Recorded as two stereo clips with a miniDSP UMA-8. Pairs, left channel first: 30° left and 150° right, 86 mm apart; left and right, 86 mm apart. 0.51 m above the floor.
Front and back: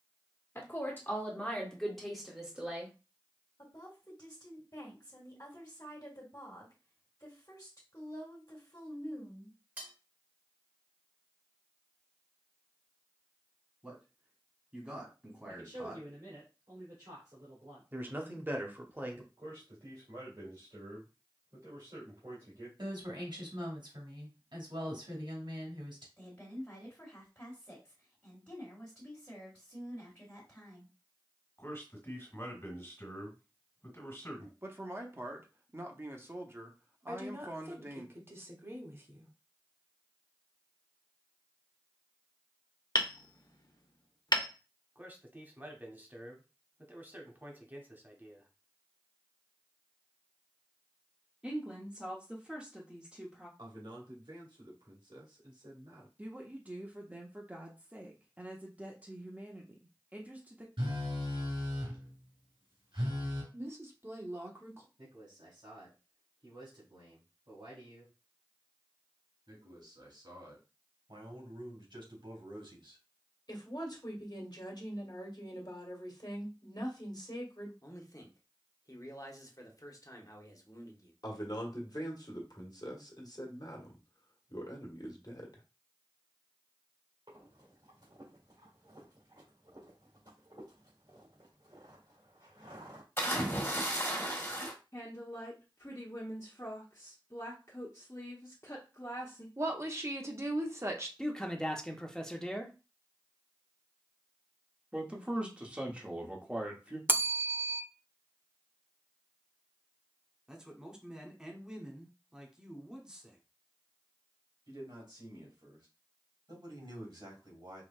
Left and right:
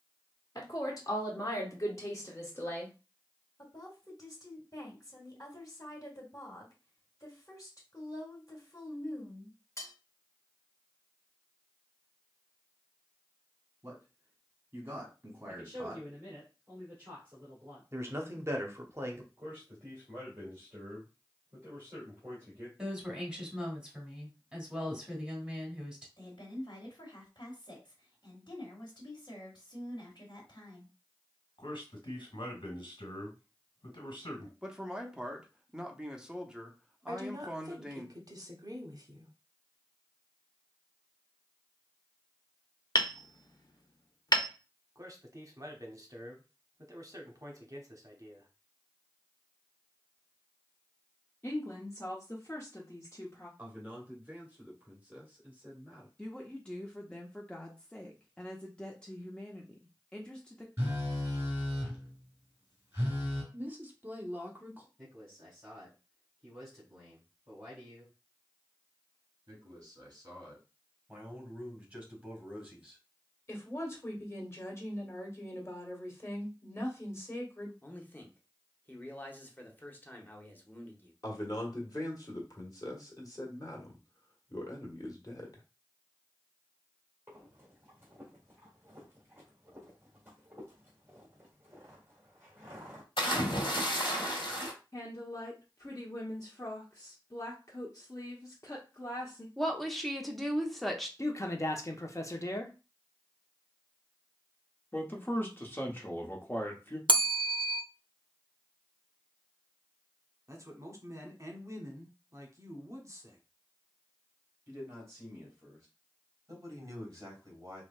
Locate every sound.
0.6 s a woman speaking: 75° left, 1.6 m; by 3.0 s 145° left, 1.5 m
3.6 s a woman speaking: 60° left, 1.7 m
9.8 s cutlery clinking: 140° left, 1.2 m
13.8 s a man speaking: 95° right, 1.4 m
15.5 s a man speaking: 155° right, 2 m
17.9 s a man speaking: 105° right, 0.9 m
19.4 s a man speaking: 145° right, 2 m
22.8 s a woman speaking: 165° right, 2 m
26.2 s a woman speaking: 95° left, 1.6 m
31.6 s a man speaking: 85° left, 1.9 m
34.6 s a man speaking: 160° right, 0.8 m
37.1 s a woman speaking: 100° right, 1.0 m
43.0 s hammering: 55° left, 0.8 m
45.0 s a man speaking: 95° right, 1.0 m
51.4 s a woman speaking: 135° left, 0.9 m
53.6 s a man speaking: 160° right, 2.0 m
56.2 s a woman speaking: 160° left, 0.7 m
60.8 s a phone buzzing: 150° right, 3 m
63.5 s a woman speaking: 135° right, 0.9 m
65.0 s a man speaking: 150° right, 2.5 m
69.5 s a man speaking: 130° right, 3 m
71.1 s a man speaking: 160° right, 2.5 m
73.5 s a woman speaking: 35° left, 1.3 m
77.8 s a man speaking: 30° left, 1.0 m
81.2 s a man speaking: 55° left, 1.3 m
87.3 s breathing: 145° right, 1.9 m
93.2 s a splash: 90° left, 1.6 m
94.9 s a woman speaking: 60° left, 0.9 m
99.6 s a woman speaking: straight behind, 0.8 m
101.2 s a man speaking: 110° left, 0.8 m
104.9 s a man speaking: 140° left, 1.0 m
107.1 s a bell: 85° right, 0.5 m
110.5 s a man speaking: 75° right, 1.0 m
114.7 s a man speaking: 140° right, 3 m
116.5 s a man speaking: 140° right, 3 m